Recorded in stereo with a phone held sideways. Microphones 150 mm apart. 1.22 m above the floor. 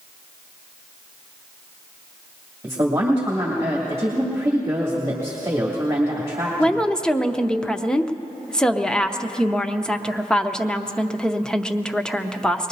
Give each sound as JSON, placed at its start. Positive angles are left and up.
{"t": 2.6, "sound": "a woman speaking", "side_deg": -20, "distance_m": 2.5}
{"t": 6.6, "sound": "a woman speaking", "side_deg": 5, "distance_m": 0.7}